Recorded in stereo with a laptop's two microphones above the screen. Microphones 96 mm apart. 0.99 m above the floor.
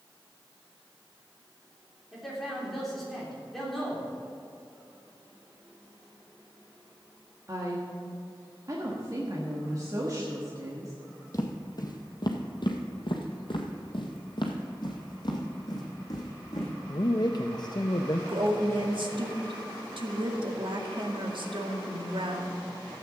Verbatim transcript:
If they're found, they'll suspect. They'll know. I... I don't think I know what a socialist is. Old men stooped to lift a black hammer of stone from the ground.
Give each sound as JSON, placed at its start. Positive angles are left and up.
{"t": 2.1, "sound": "a man speaking", "side_deg": 5, "distance_m": 3.5}
{"t": 7.5, "sound": "a woman speaking", "side_deg": -40, "distance_m": 1.3}
{"t": 11.3, "sound": "footsteps", "side_deg": 35, "distance_m": 2.0}
{"t": 16.9, "sound": "a man speaking", "side_deg": 50, "distance_m": 0.6}
{"t": 18.3, "sound": "a woman speaking", "side_deg": -65, "distance_m": 1.9}